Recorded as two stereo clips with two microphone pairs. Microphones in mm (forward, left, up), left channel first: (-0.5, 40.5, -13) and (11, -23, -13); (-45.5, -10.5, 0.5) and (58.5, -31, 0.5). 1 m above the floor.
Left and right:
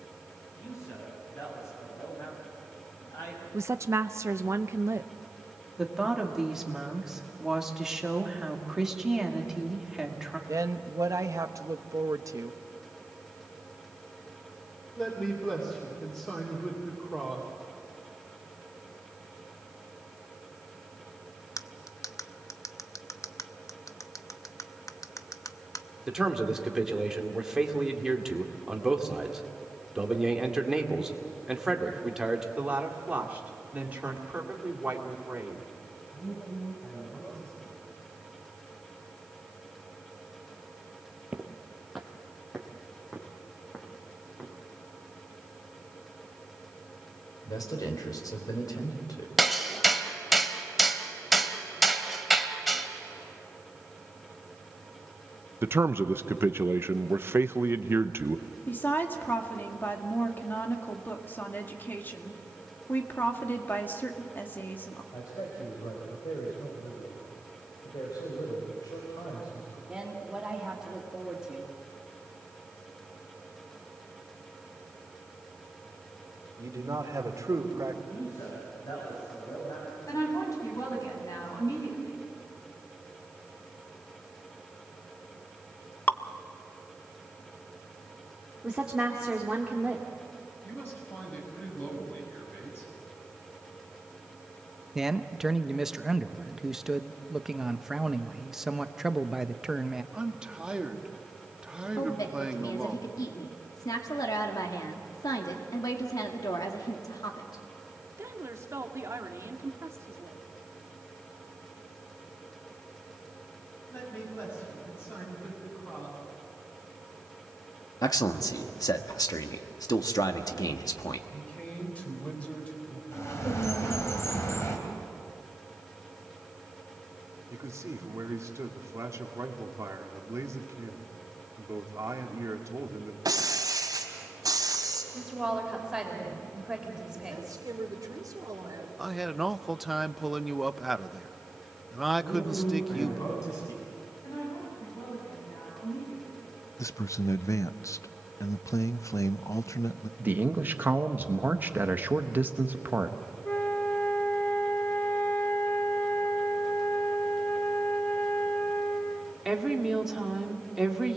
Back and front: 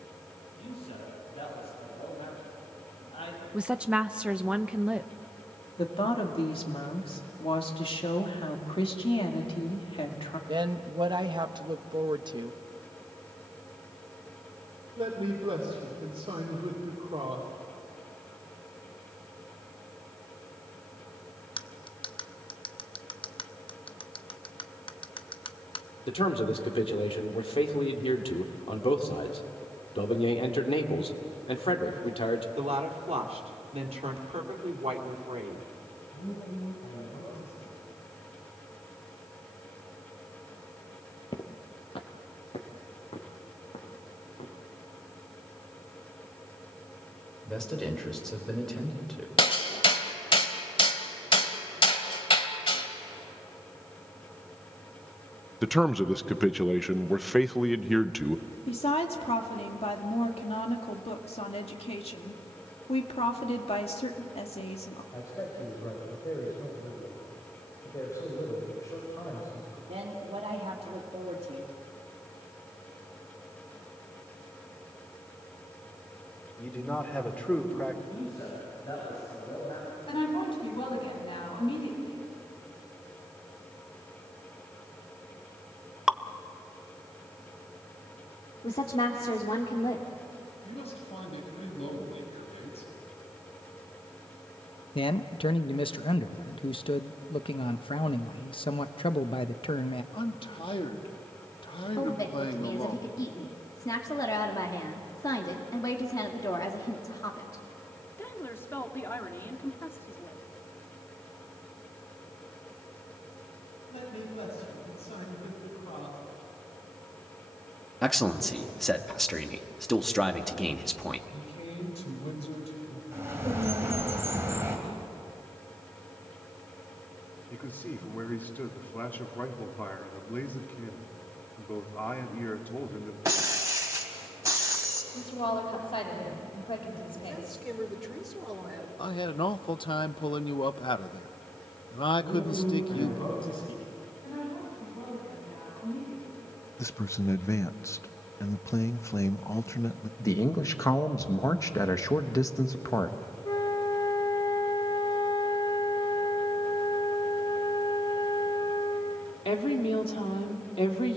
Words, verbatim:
With such masters one can live. The thought of these monks was to show how Christianity had triumphed. Then what I have to look forward to. Let me bless you and sign you with the cross. The terms of this capitulation were faithfully adhered to on both sides. D'Aubigné entered Naples, and Frederick retired to the latter flushed, then turned perfectly white with rage. Vested interests have been attended to. The terms of this capitulation were faithfully adhered to. Besides profiting by the more canonical books on education, we profited by certain essays and... I expect you, brother, but there is no little. There is so little, short time. Then what I have to look forward to. You do not have a true practice. And I want to be well again now, immediately. With such masters one can live. You must find it very lonely, your mates. Then, turning to Mister Underwood, who stood looking on frowningly, somewhat troubled by the turn, man. I'm tired. Tired oh, of Victor, playing alone. As if he'd eaten, snatched the letter out of my hand, signed it, and waved his hand at the door as if he was a hobbit. Danglars felt the irony and compressed his lips. Let me bless you and sign with the cross. Excellency, said Pastrini, still striving to gain his point. You could see from where he stood the flash of rifle fire and the blaze of cannon, and both eye and ear told him that... Mister Waller caught sight of him and quickened his pace. Skimmer the tree swallow. I had an awful time pulling you up out of there, and I couldn't stick you... This person advanced, and the playing flame alternately... The English columns marched at a short distance apart. Every mealtime, every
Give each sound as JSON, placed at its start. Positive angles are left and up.
{"t": 0.6, "sound": "a man speaking", "azimuth_deg": 145, "distance_m": 9.5}
{"t": 3.5, "sound": "a woman speaking", "azimuth_deg": -85, "distance_m": 0.6}
{"t": 5.8, "sound": "a woman speaking", "azimuth_deg": -165, "distance_m": 2.5}
{"t": 10.5, "sound": "a woman speaking", "azimuth_deg": -55, "distance_m": 1.1}
{"t": 15.0, "sound": "a man speaking", "azimuth_deg": 20, "distance_m": 3.0}
{"t": 21.6, "sound": "cutlery clinking", "azimuth_deg": 135, "distance_m": 0.6}
{"t": 26.1, "sound": "a man speaking", "azimuth_deg": -160, "distance_m": 2.0}
{"t": 32.6, "sound": "a woman speaking", "azimuth_deg": -15, "distance_m": 2.5}
{"t": 36.1, "sound": "a man speaking", "azimuth_deg": 180, "distance_m": 7.5}
{"t": 41.3, "sound": "footsteps", "azimuth_deg": -155, "distance_m": 1.7}
{"t": 47.5, "sound": "a man speaking", "azimuth_deg": 85, "distance_m": 4.0}
{"t": 49.4, "sound": "hammering", "azimuth_deg": -170, "distance_m": 1.3}
{"t": 55.6, "sound": "a man speaking", "azimuth_deg": -100, "distance_m": 0.8}
{"t": 58.7, "sound": "a woman speaking", "azimuth_deg": 155, "distance_m": 2.0}
{"t": 65.1, "sound": "a man speaking", "azimuth_deg": 105, "distance_m": 4.5}
{"t": 69.9, "sound": "a woman speaking", "azimuth_deg": 5, "distance_m": 2.5}
{"t": 76.6, "sound": "a man speaking", "azimuth_deg": -115, "distance_m": 3.0}
{"t": 78.1, "sound": "a man speaking", "azimuth_deg": 115, "distance_m": 7.5}
{"t": 80.1, "sound": "a woman speaking", "azimuth_deg": 130, "distance_m": 7.5}
{"t": 86.1, "sound": "dripping", "azimuth_deg": 65, "distance_m": 0.7}
{"t": 88.6, "sound": "a woman speaking", "azimuth_deg": -155, "distance_m": 2.0}
{"t": 90.6, "sound": "a man speaking", "azimuth_deg": 155, "distance_m": 8.0}
{"t": 95.0, "sound": "a man speaking", "azimuth_deg": -165, "distance_m": 0.7}
{"t": 100.1, "sound": "a man speaking", "azimuth_deg": -155, "distance_m": 1.6}
{"t": 102.0, "sound": "a woman speaking", "azimuth_deg": 115, "distance_m": 2.0}
{"t": 108.2, "sound": "a woman speaking", "azimuth_deg": -125, "distance_m": 1.9}
{"t": 113.9, "sound": "a man speaking", "azimuth_deg": 150, "distance_m": 9.0}
{"t": 118.0, "sound": "a man speaking", "azimuth_deg": 80, "distance_m": 1.4}
{"t": 121.3, "sound": "a man speaking", "azimuth_deg": 170, "distance_m": 4.5}
{"t": 123.1, "sound": "a bird", "azimuth_deg": 55, "distance_m": 3.0}
{"t": 127.5, "sound": "a man speaking", "azimuth_deg": -120, "distance_m": 2.0}
{"t": 133.2, "sound": "breaking glass", "azimuth_deg": -70, "distance_m": 3.0}
{"t": 135.1, "sound": "a woman speaking", "azimuth_deg": -160, "distance_m": 4.0}
{"t": 137.3, "sound": "a man speaking", "azimuth_deg": -100, "distance_m": 3.0}
{"t": 139.0, "sound": "a man speaking", "azimuth_deg": -170, "distance_m": 0.6}
{"t": 142.2, "sound": "a man speaking", "azimuth_deg": 130, "distance_m": 8.0}
{"t": 144.2, "sound": "a woman speaking", "azimuth_deg": 100, "distance_m": 8.0}
{"t": 146.8, "sound": "a man speaking", "azimuth_deg": 110, "distance_m": 0.5}
{"t": 150.2, "sound": "a man speaking", "azimuth_deg": -135, "distance_m": 1.2}
{"t": 153.4, "sound": "a flute", "azimuth_deg": 150, "distance_m": 1.1}
{"t": 159.4, "sound": "a woman speaking", "azimuth_deg": -165, "distance_m": 2.0}